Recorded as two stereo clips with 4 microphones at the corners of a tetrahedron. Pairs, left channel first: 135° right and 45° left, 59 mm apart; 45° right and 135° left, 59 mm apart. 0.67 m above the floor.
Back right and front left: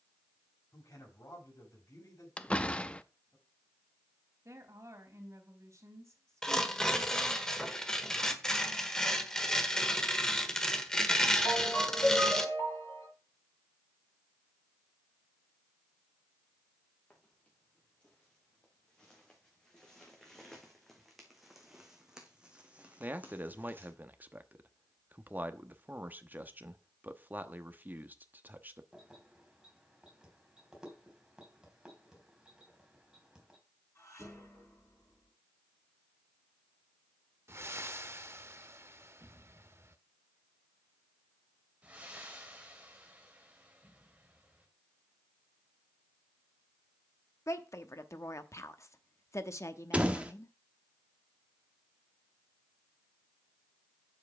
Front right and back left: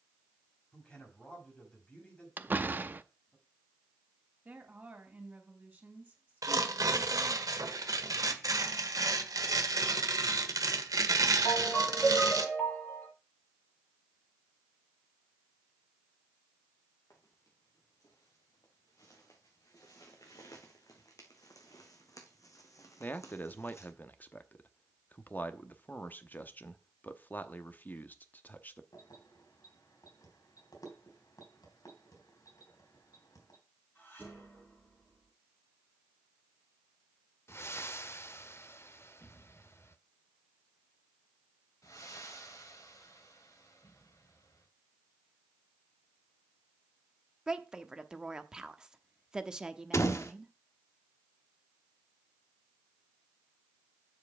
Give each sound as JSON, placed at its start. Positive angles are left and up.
{"t": 0.7, "sound": "a man speaking", "azimuth_deg": -115, "distance_m": 5.0}
{"t": 2.4, "sound": "a door slam", "azimuth_deg": 165, "distance_m": 0.5}
{"t": 4.5, "sound": "a woman speaking", "azimuth_deg": 80, "distance_m": 2.5}
{"t": 6.4, "sound": "tearing paper", "azimuth_deg": 145, "distance_m": 1.3}
{"t": 11.4, "sound": "a ringtone", "azimuth_deg": -110, "distance_m": 5.0}
{"t": 17.1, "sound": "footsteps", "azimuth_deg": -70, "distance_m": 4.5}
{"t": 23.0, "sound": "a man speaking", "azimuth_deg": 0, "distance_m": 0.9}
{"t": 28.9, "sound": "keys jangling", "azimuth_deg": -35, "distance_m": 3.5}
{"t": 34.0, "sound": "dishes clattering", "azimuth_deg": -100, "distance_m": 6.0}
{"t": 37.5, "sound": "breathing", "azimuth_deg": 0, "distance_m": 0.7}
{"t": 41.8, "sound": "breathing", "azimuth_deg": -25, "distance_m": 2.5}
{"t": 47.5, "sound": "a woman speaking", "azimuth_deg": -150, "distance_m": 1.0}
{"t": 49.9, "sound": "a door slam", "azimuth_deg": -20, "distance_m": 1.1}